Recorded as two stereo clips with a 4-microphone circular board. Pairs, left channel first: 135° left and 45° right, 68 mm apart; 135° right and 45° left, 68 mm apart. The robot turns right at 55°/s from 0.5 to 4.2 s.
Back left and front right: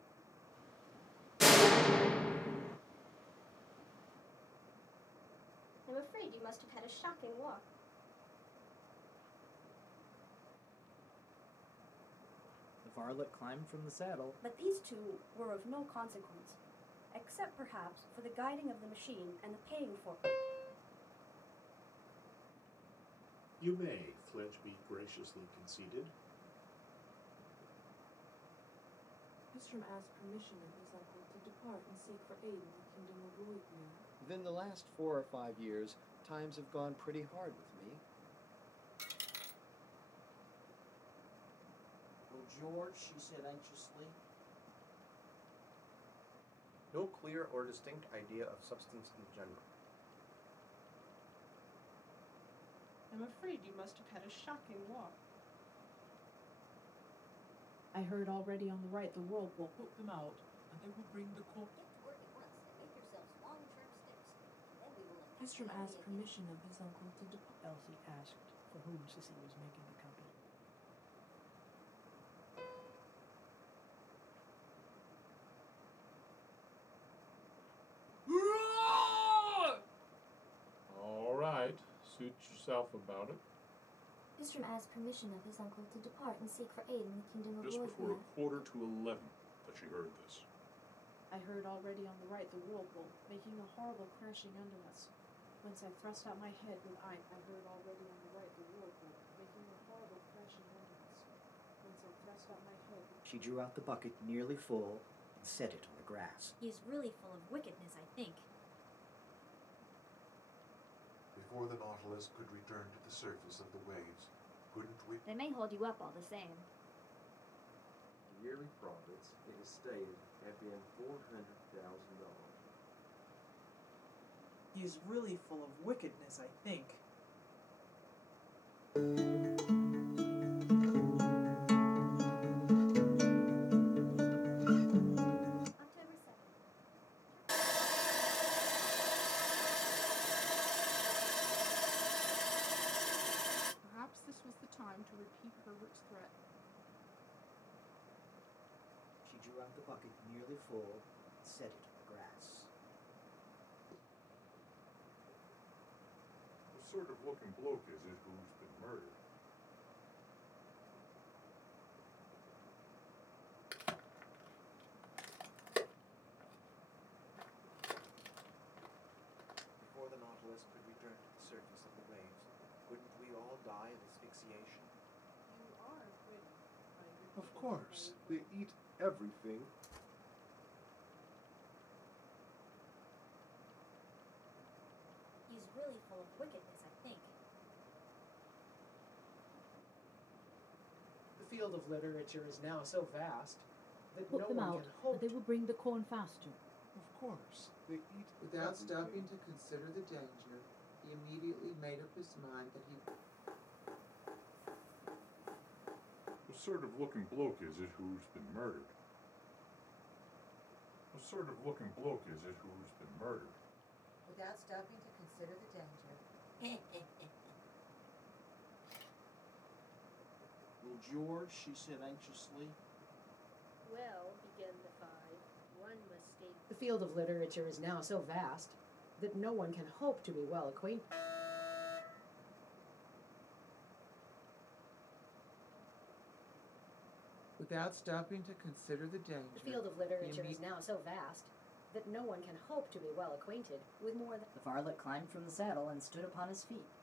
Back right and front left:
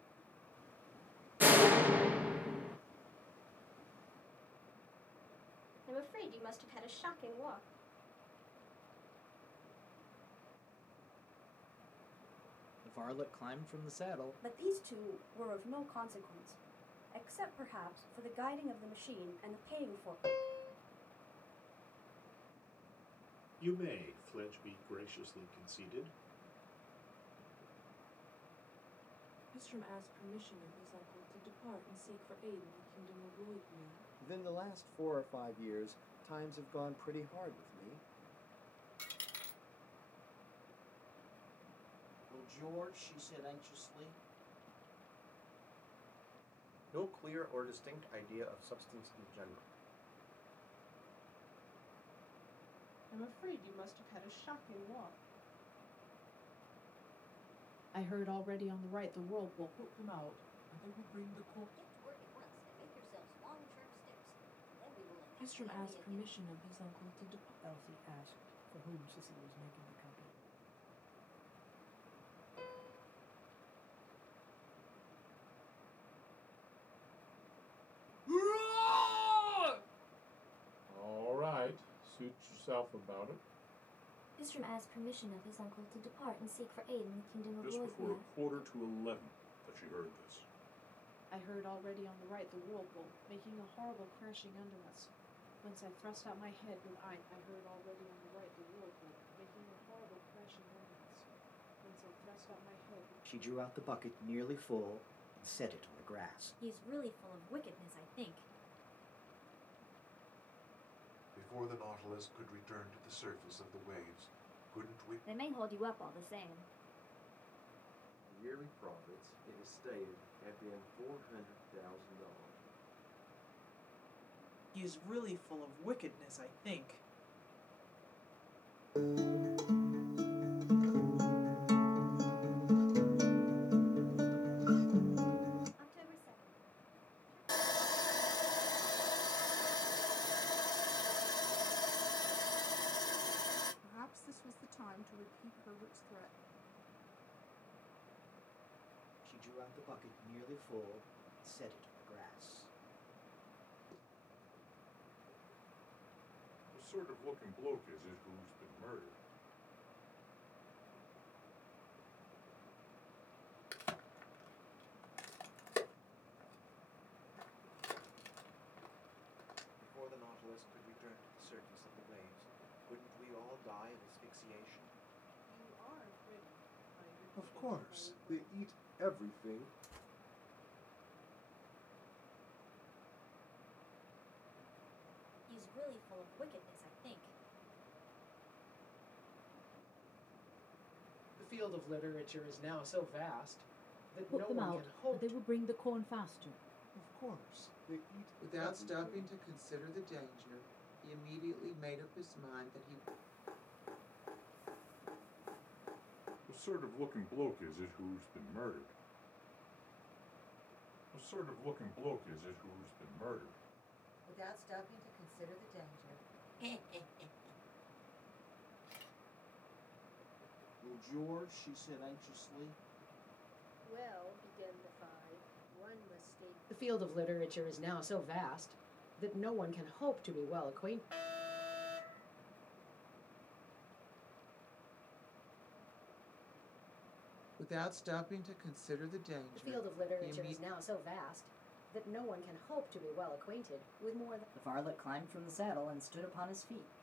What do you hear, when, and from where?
1.4 s a door slam: 40° left, 0.5 m; by 2.8 s 115° left, 0.5 m
5.9 s a woman speaking: 125° left, 1.9 m
12.8 s a man speaking: 150° left, 0.6 m
14.4 s a woman speaking: 5° left, 1.1 m
20.2 s a piano: 110° right, 1.0 m
23.6 s a man speaking: 160° left, 2 m
29.5 s a woman speaking: 140° left, 1.6 m
34.2 s a man speaking: 125° right, 0.5 m
39.0 s a dropped coin: 75° right, 1.1 m
42.3 s a man speaking: 130° left, 2.5 m
46.9 s a man speaking: straight ahead, 0.9 m
53.1 s a woman speaking: 135° right, 1.0 m
57.9 s a woman speaking: 50° right, 1.1 m
59.8 s a woman speaking: 130° right, 1.0 m
61.8 s a woman speaking: 150° left, 1.9 m
65.4 s a woman speaking: 165° left, 1.1 m
67.6 s a man speaking: 60° left, 0.7 m
72.6 s a piano: 100° right, 1.0 m
78.3 s a shout: 85° right, 0.7 m
80.9 s a man speaking: 50° left, 0.7 m
84.4 s a woman speaking: 165° left, 1.7 m
87.6 s a man speaking: 135° right, 1.0 m
91.3 s a woman speaking: 155° left, 1.2 m
97.3 s a woman speaking: 115° left, 2 m
103.2 s a man speaking: 80° right, 0.8 m
106.6 s a woman speaking: 155° right, 0.8 m
111.3 s a man speaking: 120° left, 2 m
115.3 s a woman speaking: 105° right, 0.7 m
118.3 s a man speaking: 110° left, 1.7 m
124.7 s a woman speaking: 140° left, 1.1 m
128.9 s a guitar: 55° left, 0.7 m
135.8 s a woman speaking: 115° left, 1.5 m
137.5 s sawing: 140° right, 0.6 m
143.8 s a woman speaking: 160° right, 0.7 m
149.2 s a man speaking: 155° left, 1.4 m
153.9 s footsteps: 140° left, 2 m
156.7 s a man speaking: 135° left, 2.0 m
163.7 s a crack: 95° right, 0.9 m
169.8 s a man speaking: 10° right, 0.9 m
175.4 s a woman speaking: 125° left, 2 m
177.4 s a man speaking: 110° right, 0.7 m
179.8 s tearing paper: 115° left, 1.9 m
185.5 s a woman speaking: 130° left, 1.7 m
191.4 s a woman speaking: 160° left, 1.7 m
194.3 s a woman speaking: 95° right, 0.5 m
196.9 s a man speaking: 140° right, 0.6 m
198.4 s a woman speaking: 130° left, 1.6 m
203.1 s dripping: straight behind, 1.1 m
206.5 s a man speaking: 85° right, 0.8 m
211.1 s a man speaking: 165° left, 1.7 m
214.3 s a woman speaking: 165° left, 1.7 m
216.6 s laughter: 125° left, 1.5 m
218.8 s a camera shutter: 105° left, 1.2 m
220.8 s a man speaking: 140° right, 1.0 m
223.8 s a woman speaking: 10° left, 0.8 m
226.7 s a woman speaking: 60° right, 0.7 m
231.1 s an alarm: 105° left, 2 m
237.6 s a woman speaking: 115° left, 0.6 m
239.6 s a woman speaking: 175° right, 1.2 m
244.6 s a man speaking: 95° left, 1.4 m